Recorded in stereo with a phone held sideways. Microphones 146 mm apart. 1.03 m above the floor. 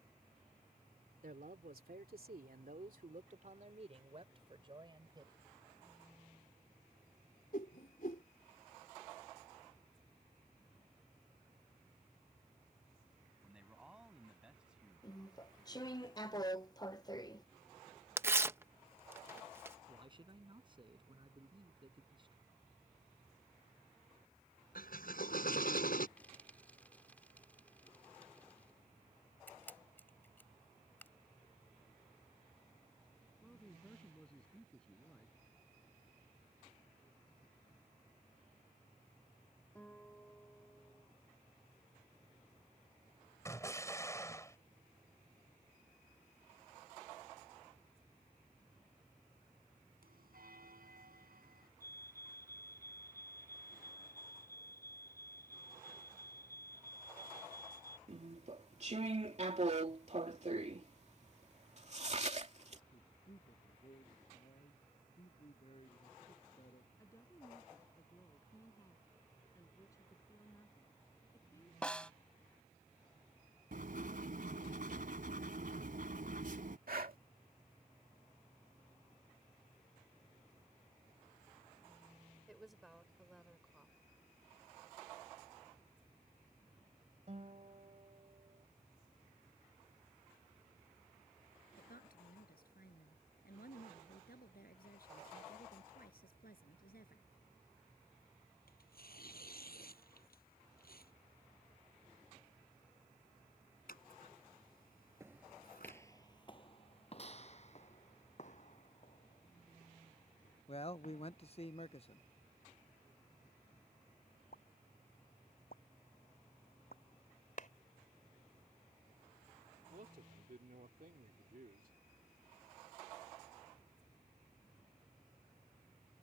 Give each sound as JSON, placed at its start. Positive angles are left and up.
{"t": 1.2, "sound": "a man speaking", "side_deg": -70}
{"t": 7.5, "sound": "a whoosh", "side_deg": 70}
{"t": 13.4, "sound": "a man speaking", "side_deg": -5}
{"t": 15.0, "sound": "chewing", "side_deg": 25}
{"t": 18.2, "sound": "tearing paper", "side_deg": -15}
{"t": 19.9, "sound": "a man speaking", "side_deg": -35}
{"t": 24.8, "sound": "a drill", "side_deg": 75}
{"t": 26.2, "sound": "frying", "side_deg": 10}
{"t": 29.5, "sound": "a camera shutter", "side_deg": 15}
{"t": 33.4, "sound": "a man speaking", "side_deg": 5}
{"t": 39.8, "sound": "a guitar", "side_deg": 10}
{"t": 43.5, "sound": "an explosion", "side_deg": 20}
{"t": 50.0, "sound": "a bell", "side_deg": -80}
{"t": 51.8, "sound": "a fire alarm", "side_deg": 80}
{"t": 58.1, "sound": "chewing", "side_deg": -50}
{"t": 62.9, "sound": "a man speaking", "side_deg": 45}
{"t": 67.0, "sound": "a woman speaking", "side_deg": 20}
{"t": 71.8, "sound": "a snare drum", "side_deg": 10}
{"t": 73.7, "sound": "writing", "side_deg": -70}
{"t": 76.9, "sound": "breathing", "side_deg": -75}
{"t": 82.5, "sound": "a woman speaking", "side_deg": 0}
{"t": 87.3, "sound": "a guitar", "side_deg": -50}
{"t": 91.8, "sound": "a woman speaking", "side_deg": 85}
{"t": 98.7, "sound": "tearing paper", "side_deg": 90}
{"t": 103.9, "sound": "scissors", "side_deg": 80}
{"t": 105.2, "sound": "footsteps", "side_deg": -20}
{"t": 110.7, "sound": "a man speaking", "side_deg": 45}
{"t": 114.5, "sound": "a pop", "side_deg": 85}
{"t": 117.6, "sound": "a clap", "side_deg": 60}
{"t": 119.9, "sound": "a man speaking", "side_deg": -70}